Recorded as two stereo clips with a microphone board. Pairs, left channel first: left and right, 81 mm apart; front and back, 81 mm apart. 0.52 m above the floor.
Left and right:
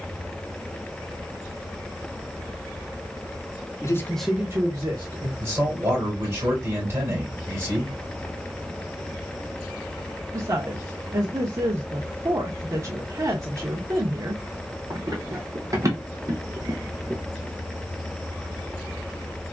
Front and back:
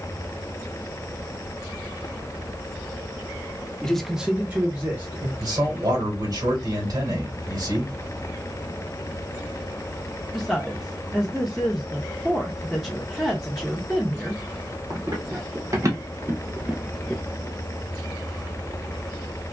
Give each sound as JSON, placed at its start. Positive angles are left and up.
{"t": 3.8, "sound": "a man speaking", "azimuth_deg": 75, "distance_m": 0.8}
{"t": 5.4, "sound": "a man speaking", "azimuth_deg": -150, "distance_m": 2.5}
{"t": 10.3, "sound": "a woman speaking", "azimuth_deg": -100, "distance_m": 0.7}
{"t": 14.9, "sound": "running footsteps", "azimuth_deg": -140, "distance_m": 1.7}